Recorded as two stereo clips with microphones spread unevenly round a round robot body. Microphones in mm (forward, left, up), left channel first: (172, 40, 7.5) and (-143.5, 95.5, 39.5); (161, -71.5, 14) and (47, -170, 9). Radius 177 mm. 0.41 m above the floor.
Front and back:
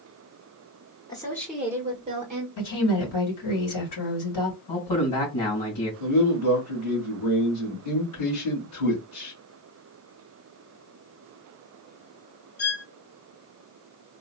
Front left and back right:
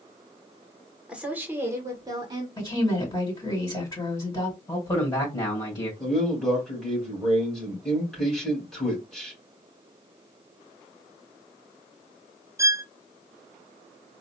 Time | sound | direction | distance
1.1 | a woman speaking | 65° right | 1.4 m
2.6 | a woman speaking | 25° right | 3 m
4.7 | a man speaking | 25° right | 2.5 m
6.0 | a man speaking | 45° right | 2.5 m
12.6 | a violin | 70° right | 0.7 m